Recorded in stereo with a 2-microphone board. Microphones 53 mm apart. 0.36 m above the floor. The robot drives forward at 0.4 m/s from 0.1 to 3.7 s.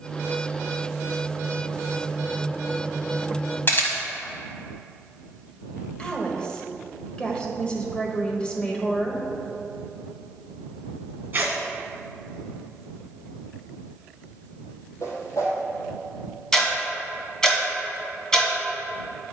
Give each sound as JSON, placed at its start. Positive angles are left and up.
{"t": 3.7, "sound": "a camera shutter", "side_deg": 45, "distance_m": 1.3}
{"t": 6.0, "sound": "a woman speaking", "side_deg": 20, "distance_m": 1.5}
{"t": 11.3, "sound": "tearing paper", "side_deg": -35, "distance_m": 1.6}
{"t": 15.0, "sound": "a whoosh", "side_deg": 70, "distance_m": 2.5}
{"t": 16.5, "sound": "ticking", "side_deg": 15, "distance_m": 1.8}